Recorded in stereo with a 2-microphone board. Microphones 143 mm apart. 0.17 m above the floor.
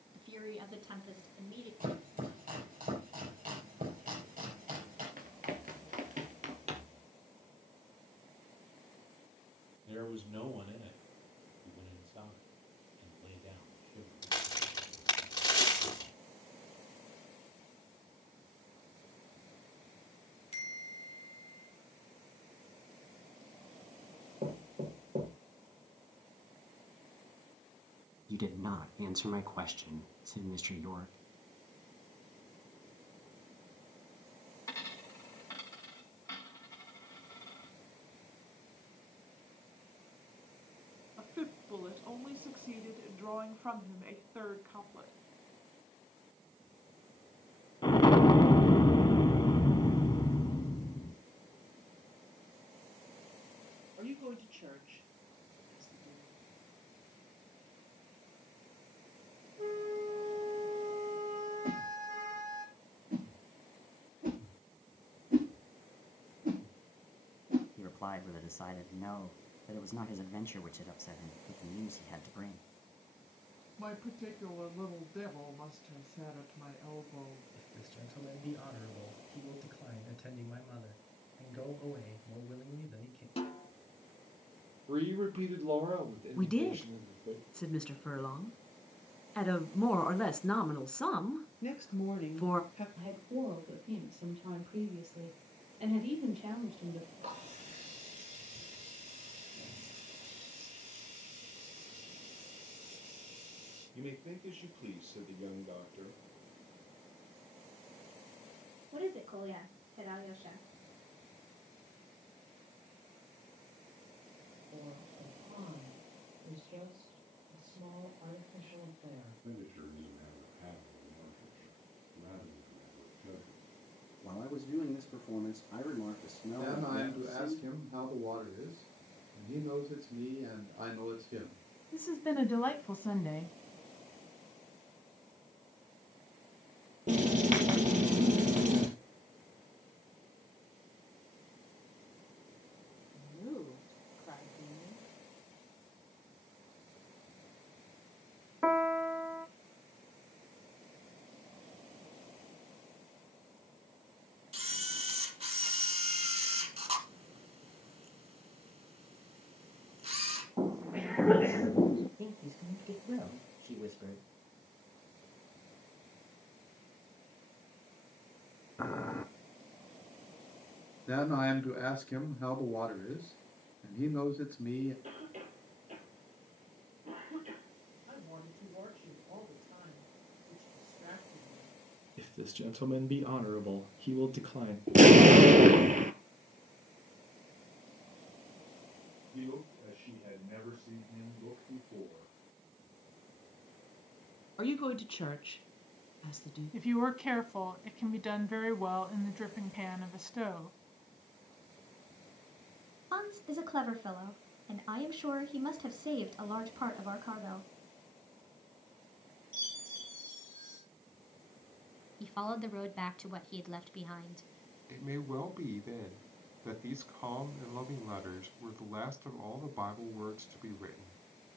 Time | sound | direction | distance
0.1 | a woman speaking | 40° right (ahead or behind) | 1.9 m
1.8 | chopping | 75° right (ahead or behind) | 6 m
5.2 | running footsteps | 90° right | 3 m
9.9 | a man speaking | 45° right (ahead or behind) | 5.5 m
14.2 | a crack | 30° left (ahead or behind) | 5.5 m
20.5 | a bell | 45° left (ahead or behind) | 4.5 m
24.4 | knocking | 80° right | 8 m
28.3 | a woman speaking | 30° right (ahead or behind) | 1.5 m
34.7 | a dropped coin | 25° left (ahead or behind) | 4.5 m
41.2 | a woman speaking | 15° right (ahead or behind) | 1.9 m
47.8 | an explosion | 30° left (ahead or behind) | 1.2 m
54.0 | a woman speaking | 70° right (ahead or behind) | 3.5 m
59.6 | a flute | 60° right (ahead or behind) | 2.5 m
61.6 | a whoosh | 80° right | 3.5 m
67.8 | a man speaking | 20° left (ahead or behind) | 1.2 m
73.8 | a woman speaking | centre (ahead or behind) | 1.7 m
77.5 | a man speaking | centre (ahead or behind) | 3 m
83.4 | a snare drum | 45° left (ahead or behind) | 2 m
84.9 | a man speaking | 45° right (ahead or behind) | 3.5 m
86.4 | a woman speaking | 5° left (ahead or behind) | 1.7 m
91.6 | a woman speaking | 60° left (ahead or behind) | 3 m
93.0 | a woman speaking | 55° right (ahead or behind) | 5 m
97.2 | a running tap | 65° right (ahead or behind) | 9 m
103.9 | a man speaking | 60° right (ahead or behind) | 5 m
108.9 | a woman speaking | 65° right (ahead or behind) | 5.5 m
114.7 | a woman speaking | 60° right (ahead or behind) | 5.5 m
119.4 | a man speaking | 60° right (ahead or behind) | 7 m
124.2 | a man speaking | 20° left (ahead or behind) | 3.5 m
126.6 | a man speaking | 75° right (ahead or behind) | 5 m
131.9 | a woman speaking | 15° left (ahead or behind) | 1.3 m
137.1 | writing | 65° right (ahead or behind) | 3 m
143.1 | a woman speaking | 20° left (ahead or behind) | 4.5 m
148.6 | a piano | 10° right (ahead or behind) | 0.5 m
154.5 | a camera shutter | 50° right (ahead or behind) | 1.5 m
160.6 | footsteps | 35° right (ahead or behind) | 0.6 m
162.2 | a man speaking | 25° right (ahead or behind) | 4.5 m
168.8 | boiling | 15° left (ahead or behind) | 1.1 m
171.1 | a man speaking | 10° left (ahead or behind) | 3 m
175.0 | a cough | 65° right (ahead or behind) | 5.5 m
178.1 | a woman speaking | 80° right | 8.5 m
182.2 | a man speaking | 50° right (ahead or behind) | 1.9 m
184.9 | an explosion | 65° right (ahead or behind) | 0.9 m
189.3 | a man speaking | 70° right (ahead or behind) | 8.5 m
194.6 | a woman speaking | 40° left (ahead or behind) | 1.4 m
196.7 | a woman speaking | 5° right (ahead or behind) | 1.0 m
203.1 | a woman speaking | 30° right (ahead or behind) | 1.8 m
209.5 | a chime | 85° right | 8.5 m
212.2 | a woman speaking | 5° left (ahead or behind) | 1.2 m
214.9 | a man speaking | 20° right (ahead or behind) | 1.8 m